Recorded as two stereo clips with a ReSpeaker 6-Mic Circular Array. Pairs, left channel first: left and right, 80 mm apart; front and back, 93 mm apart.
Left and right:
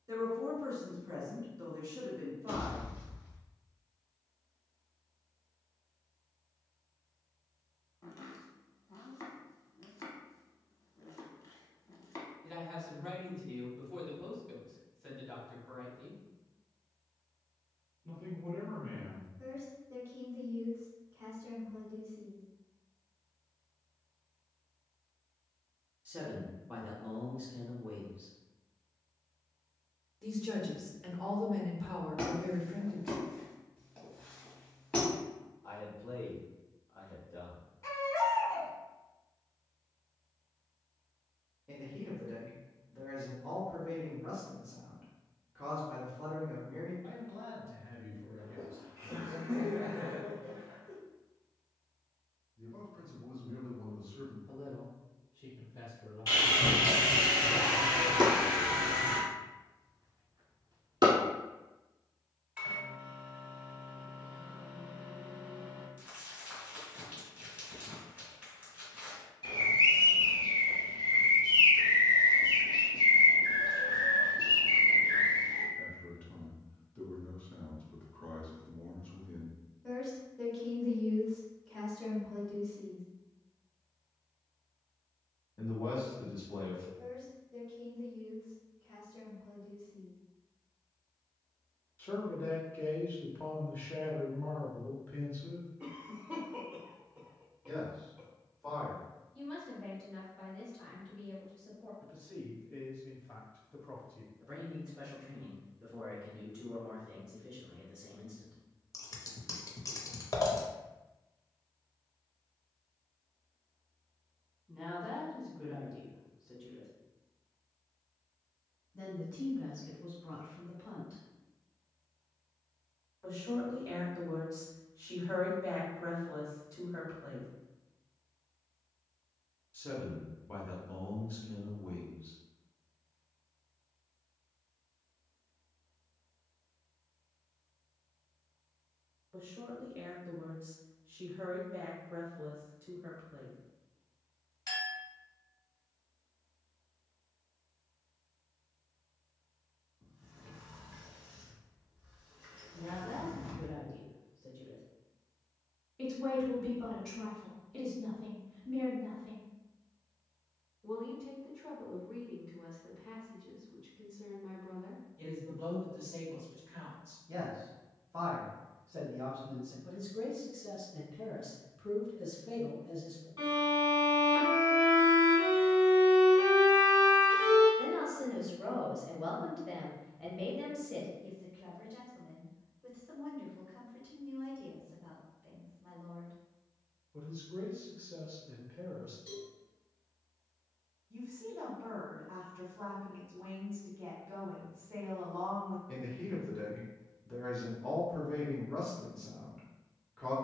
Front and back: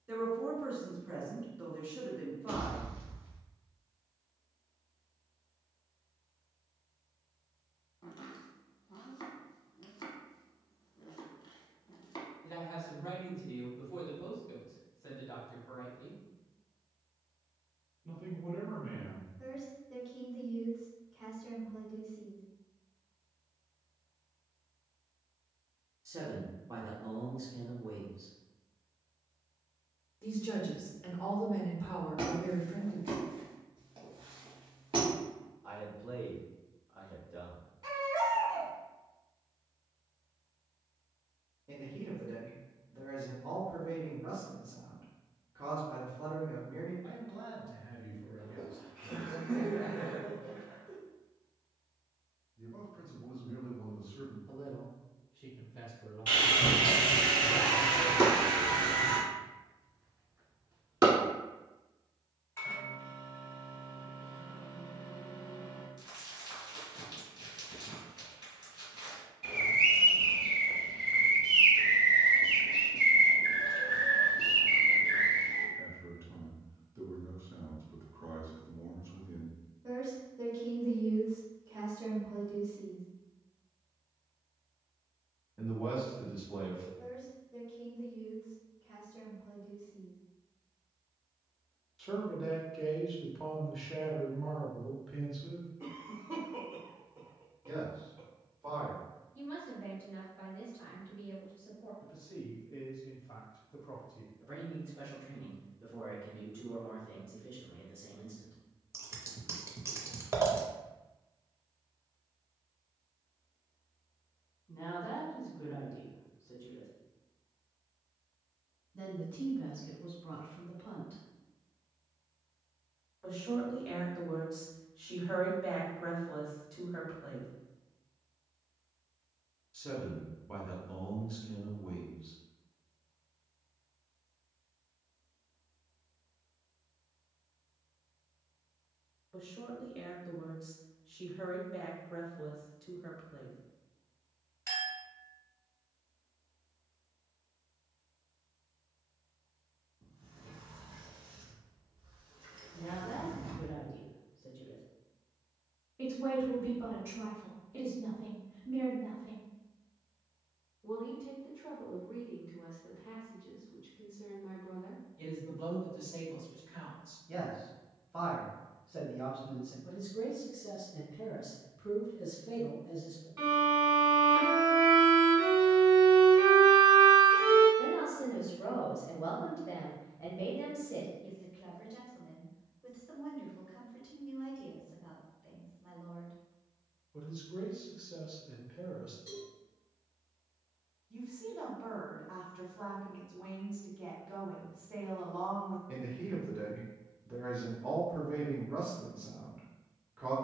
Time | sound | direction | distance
0.1 | a woman speaking | 115° right | 1.4 m
2.5 | a pop | 125° right | 0.9 m
8.0 | chopping | 40° left | 0.6 m
12.4 | a man speaking | 5° left | 1.1 m
18.0 | a man speaking | 115° left | 1.2 m
19.4 | a woman speaking | 95° right | 1.1 m
26.1 | a man speaking | 150° right | 0.9 m
30.2 | a woman speaking | 5° left | 0.8 m
32.2 | a squeak | 165° left | 1.1 m
35.6 | a man speaking | 115° left | 0.9 m
37.8 | a baby crying | 140° left | 0.9 m
41.7 | a man speaking | 160° right | 0.9 m
47.0 | a man speaking | 55° left | 1.3 m
48.4 | laughter | 120° right | 1.3 m
52.6 | a man speaking | 80° left | 1.8 m
54.5 | a man speaking | 65° left | 1.6 m
56.3 | sawing | 70° left | 2.0 m
58.2 | chopping | 120° right | 1.2 m
62.6 | a microwave | 30° right | 0.9 m
66.0 | crumpling | 155° right | 1.8 m
69.4 | a bird | 95° left | 0.9 m
75.8 | a man speaking | 150° left | 0.9 m
79.8 | a woman speaking | 175° left | 1.2 m
85.6 | a man speaking | 70° left | 1.2 m
87.0 | a woman speaking | straight behind | 1.6 m
92.0 | a man speaking | 90° left | 0.8 m
95.8 | a cough | 145° right | 1.0 m
97.6 | a man speaking | 170° left | 1.6 m
99.3 | a woman speaking | 30° left | 1.4 m
102.0 | a man speaking | 30° left | 1.4 m
104.4 | a man speaking | 155° right | 1.0 m
108.9 | scissors | 125° left | 0.5 m
114.7 | a woman speaking | 5° right | 1.2 m
118.9 | a woman speaking | 65° left | 1.8 m
123.2 | a woman speaking | 85° left | 1.6 m
129.7 | a man speaking | 65° left | 0.8 m
139.3 | a woman speaking | 85° right | 0.8 m
144.7 | a clink | 60° left | 1.3 m
150.0 | a sliding door | 165° right | 1.2 m
152.7 | a woman speaking | 45° left | 1.4 m
156.0 | a woman speaking | 165° left | 1.3 m
160.8 | a woman speaking | 20° left | 1.1 m
165.2 | a woman speaking | 130° right | 1.5 m
167.3 | a man speaking | 105° right | 1.0 m
169.8 | a man speaking | 20° left | 1.8 m
173.4 | a violin | 125° right | 1.3 m
177.8 | a woman speaking | straight ahead | 1.0 m
181.2 | a woman speaking | 115° right | 1.1 m
187.1 | a man speaking | 110° right | 0.8 m
189.3 | a cowbell | 150° left | 1.7 m
191.1 | a woman speaking | 110° right | 1.2 m
195.9 | a man speaking | 150° left | 0.8 m